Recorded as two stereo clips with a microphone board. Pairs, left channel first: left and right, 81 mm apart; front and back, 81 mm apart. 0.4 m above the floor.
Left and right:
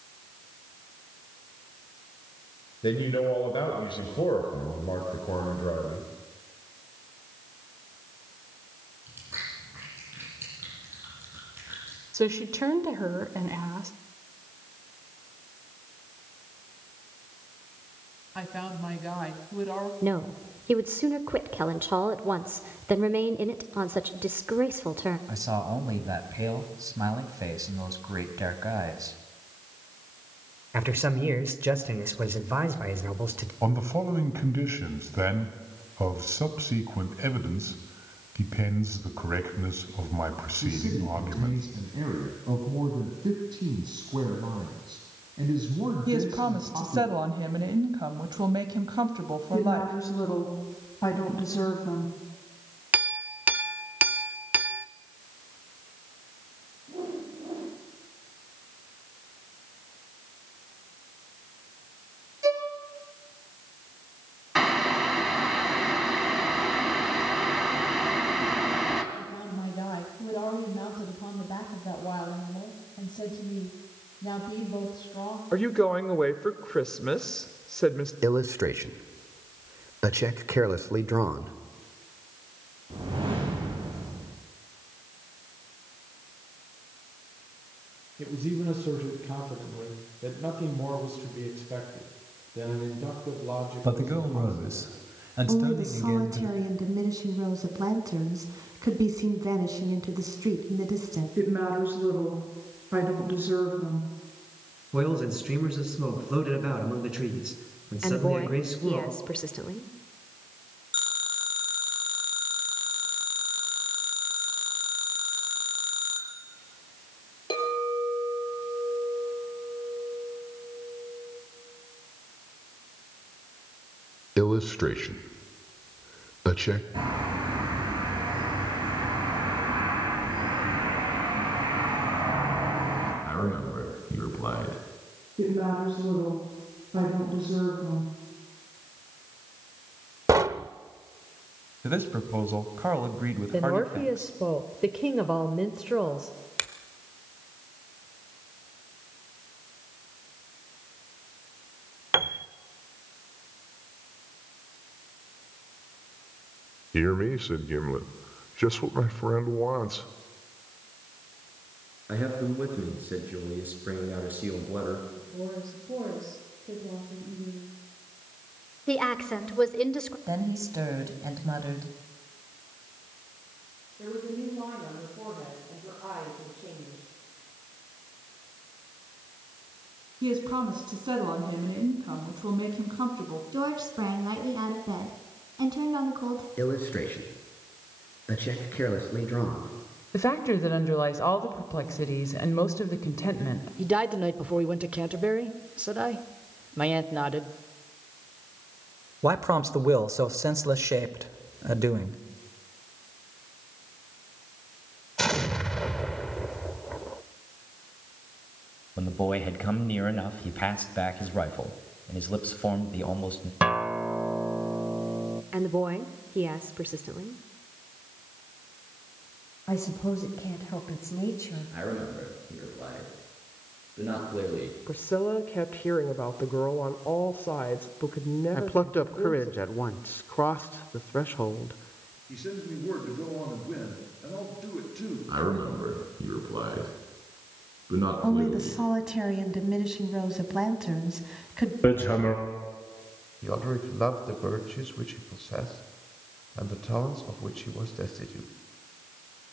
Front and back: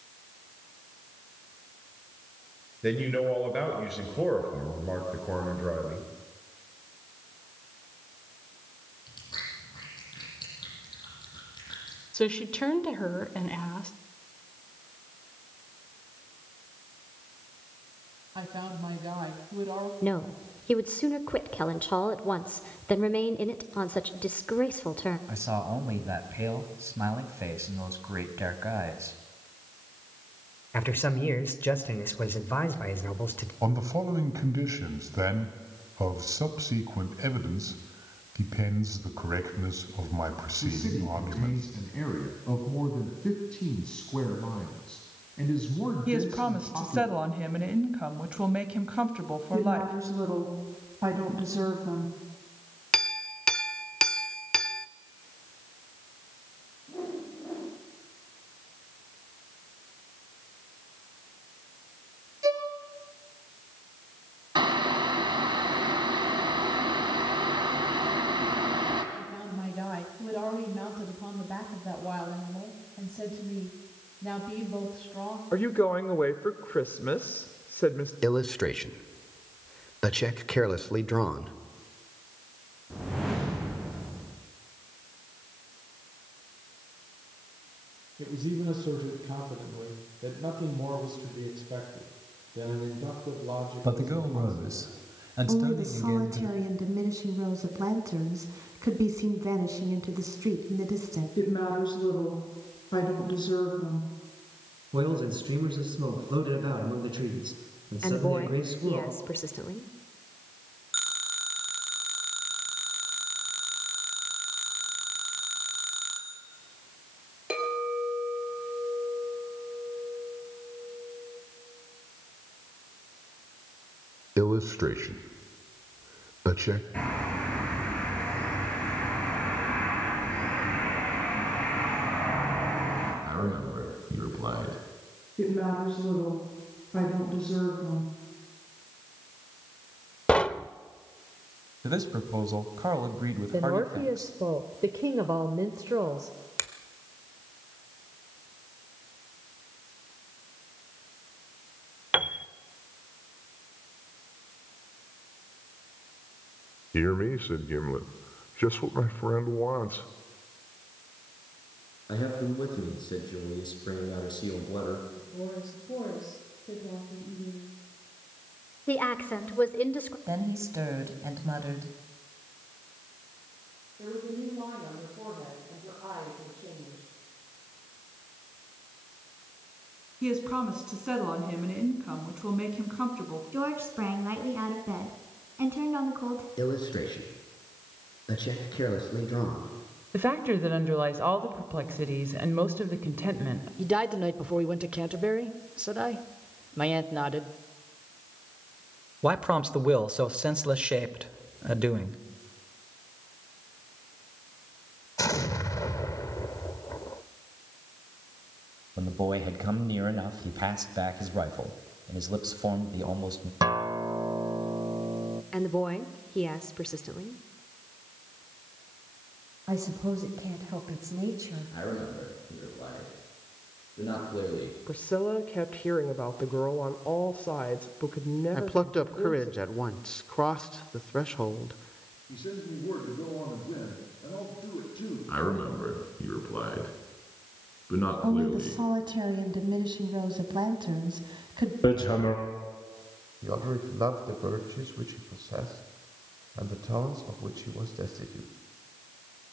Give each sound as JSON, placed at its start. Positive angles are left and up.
{"t": 2.8, "sound": "a man speaking", "azimuth_deg": 90, "distance_m": 5.5}
{"t": 9.1, "sound": "chewing", "azimuth_deg": -30, "distance_m": 8.5}
{"t": 12.1, "sound": "a woman speaking", "azimuth_deg": -70, "distance_m": 1.3}
{"t": 18.4, "sound": "a woman speaking", "azimuth_deg": -175, "distance_m": 3.0}
{"t": 20.0, "sound": "a woman speaking", "azimuth_deg": -55, "distance_m": 0.9}
{"t": 25.3, "sound": "a man speaking", "azimuth_deg": -130, "distance_m": 2.5}
{"t": 30.7, "sound": "a man speaking", "azimuth_deg": -50, "distance_m": 1.5}
{"t": 33.6, "sound": "a man speaking", "azimuth_deg": -140, "distance_m": 2.5}
{"t": 40.6, "sound": "a man speaking", "azimuth_deg": -80, "distance_m": 3.0}
{"t": 46.1, "sound": "a woman speaking", "azimuth_deg": -105, "distance_m": 1.8}
{"t": 49.5, "sound": "a woman speaking", "azimuth_deg": 130, "distance_m": 3.0}
{"t": 52.9, "sound": "a clink", "azimuth_deg": -65, "distance_m": 0.6}
{"t": 56.9, "sound": "a whoosh", "azimuth_deg": -65, "distance_m": 7.0}
{"t": 62.4, "sound": "a violin", "azimuth_deg": -135, "distance_m": 2.5}
{"t": 64.5, "sound": "boiling", "azimuth_deg": -175, "distance_m": 3.0}
{"t": 69.1, "sound": "a woman speaking", "azimuth_deg": 80, "distance_m": 3.5}
{"t": 75.5, "sound": "a woman speaking", "azimuth_deg": 15, "distance_m": 0.9}
{"t": 78.2, "sound": "a man speaking", "azimuth_deg": -80, "distance_m": 1.0}
{"t": 82.9, "sound": "a whoosh", "azimuth_deg": -90, "distance_m": 5.5}
{"t": 88.2, "sound": "a man speaking", "azimuth_deg": -150, "distance_m": 8.0}
{"t": 93.8, "sound": "a man speaking", "azimuth_deg": -140, "distance_m": 2.5}
{"t": 95.5, "sound": "a woman speaking", "azimuth_deg": -130, "distance_m": 3.0}
{"t": 101.4, "sound": "a woman speaking", "azimuth_deg": -25, "distance_m": 6.0}
{"t": 104.9, "sound": "a man speaking", "azimuth_deg": -170, "distance_m": 5.0}
{"t": 108.0, "sound": "a woman speaking", "azimuth_deg": 25, "distance_m": 1.2}
{"t": 110.9, "sound": "a phone ringing", "azimuth_deg": -90, "distance_m": 2.5}
{"t": 117.5, "sound": "a clink", "azimuth_deg": 100, "distance_m": 4.0}
{"t": 124.4, "sound": "a man speaking", "azimuth_deg": 175, "distance_m": 1.0}
{"t": 126.9, "sound": "a bird", "azimuth_deg": -75, "distance_m": 7.0}
{"t": 133.2, "sound": "a man speaking", "azimuth_deg": 150, "distance_m": 4.5}
{"t": 135.4, "sound": "a woman speaking", "azimuth_deg": -80, "distance_m": 6.5}
{"t": 140.3, "sound": "knocking", "azimuth_deg": -70, "distance_m": 0.7}
{"t": 141.8, "sound": "a man speaking", "azimuth_deg": -150, "distance_m": 1.9}
{"t": 143.5, "sound": "a woman speaking", "azimuth_deg": -170, "distance_m": 1.1}
{"t": 146.6, "sound": "a finger snap", "azimuth_deg": 25, "distance_m": 1.1}
{"t": 152.1, "sound": "a piano", "azimuth_deg": -120, "distance_m": 0.6}
{"t": 156.9, "sound": "a man speaking", "azimuth_deg": 0, "distance_m": 0.9}
{"t": 162.1, "sound": "a man speaking", "azimuth_deg": -25, "distance_m": 5.0}
{"t": 165.2, "sound": "a woman speaking", "azimuth_deg": -45, "distance_m": 8.0}
{"t": 168.9, "sound": "a woman speaking", "azimuth_deg": 25, "distance_m": 1.2}
{"t": 170.3, "sound": "a woman speaking", "azimuth_deg": -130, "distance_m": 3.0}
{"t": 174.0, "sound": "a woman speaking", "azimuth_deg": -140, "distance_m": 9.5}
{"t": 180.2, "sound": "a woman speaking", "azimuth_deg": -100, "distance_m": 4.5}
{"t": 183.5, "sound": "a woman speaking", "azimuth_deg": -120, "distance_m": 3.5}
{"t": 186.6, "sound": "a man speaking", "azimuth_deg": 25, "distance_m": 5.0}
{"t": 190.1, "sound": "a woman speaking", "azimuth_deg": 125, "distance_m": 1.7}
{"t": 193.8, "sound": "a man speaking", "azimuth_deg": -130, "distance_m": 0.8}
{"t": 199.2, "sound": "a man speaking", "azimuth_deg": -110, "distance_m": 1.0}
{"t": 205.2, "sound": "an explosion", "azimuth_deg": 5, "distance_m": 0.7}
{"t": 209.0, "sound": "a man speaking", "azimuth_deg": 160, "distance_m": 2.0}
{"t": 213.6, "sound": "a guitar", "azimuth_deg": -160, "distance_m": 0.7}
{"t": 215.5, "sound": "a woman speaking", "azimuth_deg": -70, "distance_m": 1.0}
{"t": 219.7, "sound": "a woman speaking", "azimuth_deg": 140, "distance_m": 2.0}
{"t": 221.7, "sound": "a man speaking", "azimuth_deg": -25, "distance_m": 8.5}
{"t": 224.9, "sound": "a woman speaking", "azimuth_deg": 55, "distance_m": 1.0}
{"t": 228.5, "sound": "a man speaking", "azimuth_deg": 70, "distance_m": 0.8}
{"t": 232.3, "sound": "a man speaking", "azimuth_deg": 0, "distance_m": 8.0}
{"t": 235.3, "sound": "a man speaking", "azimuth_deg": -70, "distance_m": 5.5}
{"t": 238.2, "sound": "a woman speaking", "azimuth_deg": -175, "distance_m": 3.0}
{"t": 241.8, "sound": "hammering", "azimuth_deg": 25, "distance_m": 3.5}
{"t": 243.4, "sound": "a man speaking", "azimuth_deg": 175, "distance_m": 1.9}